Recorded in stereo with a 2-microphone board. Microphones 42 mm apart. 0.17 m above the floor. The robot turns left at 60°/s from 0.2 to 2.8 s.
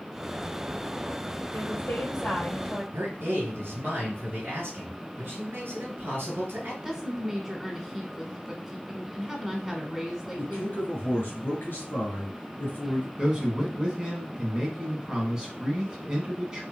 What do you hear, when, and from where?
1.5 s a woman speaking: 95° left, 3 m; by 2.8 s 20° left, 3 m
2.9 s a man speaking: 55° right (ahead or behind), 2.5 m
6.8 s a woman speaking: 10° right (ahead or behind), 1.3 m
10.4 s a man speaking: 50° left (ahead or behind), 2.5 m
13.2 s a man speaking: 15° right (ahead or behind), 1.7 m